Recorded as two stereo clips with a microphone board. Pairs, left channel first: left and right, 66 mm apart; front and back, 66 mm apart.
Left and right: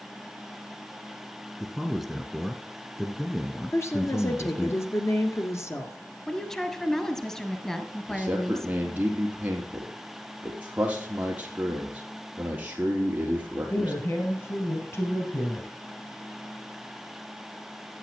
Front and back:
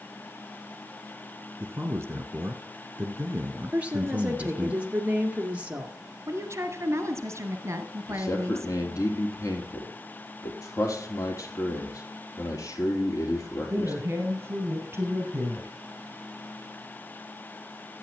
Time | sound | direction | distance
1.6 | a man speaking | 175° left | 1.8 m
3.7 | a woman speaking | 115° left | 1.8 m
6.3 | a woman speaking | 170° left | 1.4 m
8.1 | a man speaking | 25° right | 3.5 m
13.7 | a woman speaking | 135° left | 3 m